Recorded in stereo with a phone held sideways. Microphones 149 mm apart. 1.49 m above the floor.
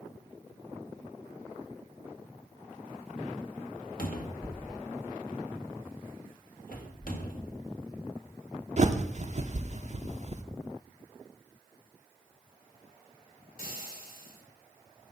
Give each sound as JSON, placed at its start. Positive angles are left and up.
{"t": 4.0, "sound": "a cupboard door", "side_deg": 70, "distance_m": 1.9}
{"t": 8.8, "sound": "a bird", "side_deg": -50, "distance_m": 0.9}
{"t": 13.6, "sound": "frying", "side_deg": 75, "distance_m": 3.0}